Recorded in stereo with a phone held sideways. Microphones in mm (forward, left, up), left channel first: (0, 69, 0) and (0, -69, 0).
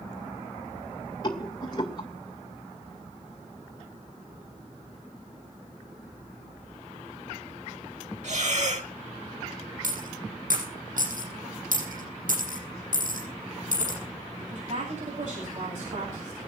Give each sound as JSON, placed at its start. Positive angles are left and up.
{"t": 1.2, "sound": "a rattle", "side_deg": 35, "distance_m": 3.0}
{"t": 8.2, "sound": "breathing", "side_deg": -60, "distance_m": 1.8}
{"t": 9.8, "sound": "a dropped coin", "side_deg": -85, "distance_m": 8.5}
{"t": 14.4, "sound": "a woman speaking", "side_deg": -60, "distance_m": 9.5}